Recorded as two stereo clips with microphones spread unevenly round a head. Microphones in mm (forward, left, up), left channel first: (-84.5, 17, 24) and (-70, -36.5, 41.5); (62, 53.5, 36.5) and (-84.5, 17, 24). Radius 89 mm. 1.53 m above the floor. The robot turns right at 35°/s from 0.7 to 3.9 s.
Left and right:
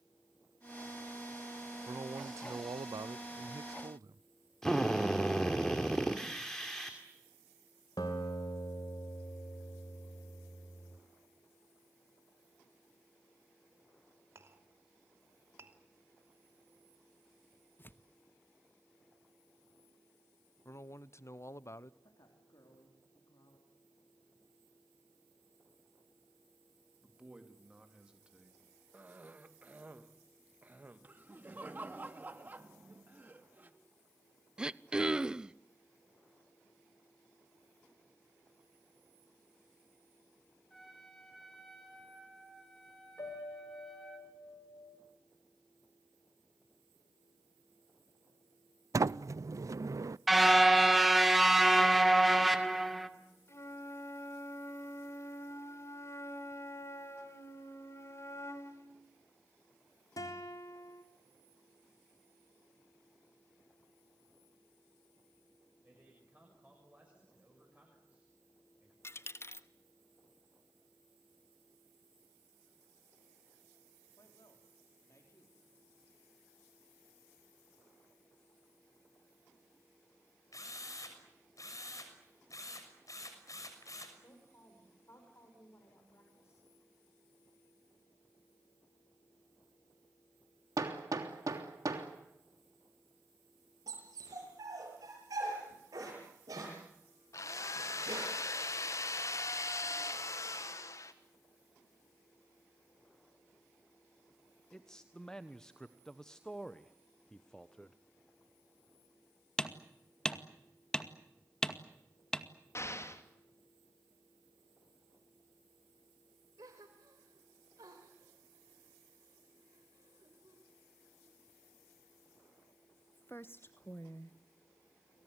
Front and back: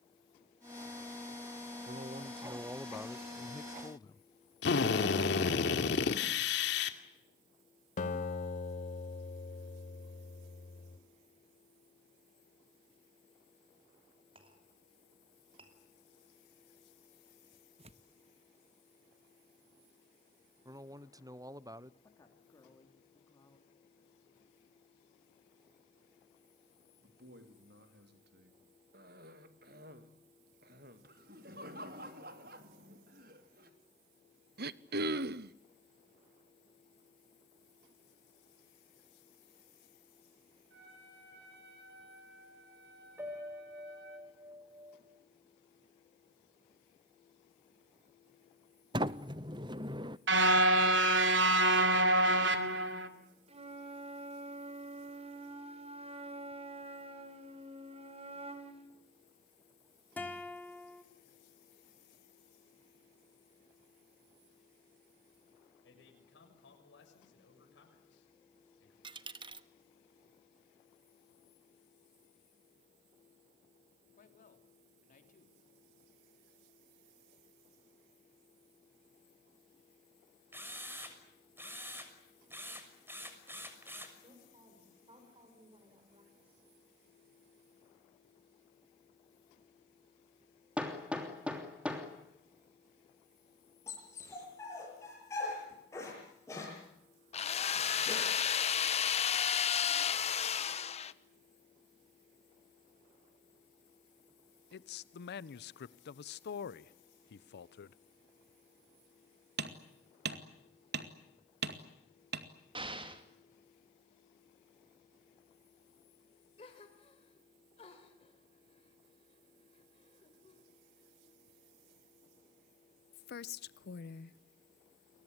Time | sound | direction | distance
1.9 | a man speaking | 125° right | 0.5 m
4.6 | a drill | 10° left | 2.5 m
8.0 | a guitar | 45° left | 2.5 m
14.3 | a clink | 105° right | 2.5 m
17.8 | tearing paper | 160° left | 0.9 m
20.6 | a man speaking | 125° left | 0.9 m
22.0 | a woman speaking | 85° left | 4 m
27.0 | a man speaking | 145° right | 3 m
28.9 | a cough | 135° right | 2.5 m
31.0 | laughter | 130° right | 3 m
34.6 | throat clearing | 155° right | 0.8 m
40.7 | a trumpet | 165° right | 7.5 m
43.2 | a piano | 120° left | 4.5 m
48.9 | a sliding door | 105° right | 0.6 m
50.3 | a car horn | 155° right | 2.5 m
53.5 | a flute | 145° left | 3 m
60.2 | a guitar | 95° left | 4 m
65.8 | a man speaking | straight ahead | 7 m
69.0 | a dropped coin | 145° left | 1.0 m
74.2 | a man speaking | 50° left | 4.5 m
80.5 | a drill | 120° left | 6 m
84.2 | a woman speaking | 140° left | 7 m
90.8 | hammering | 80° right | 3 m
93.9 | a dog barking | 60° right | 8.5 m
97.3 | a drill | 65° left | 1.2 m
104.7 | a man speaking | 25° left | 1.0 m
109.6 | hammering | 175° right | 2 m
112.8 | an explosion | 135° left | 3 m
116.6 | a gasp | 45° right | 3.5 m
123.1 | a woman speaking | 25° left | 0.9 m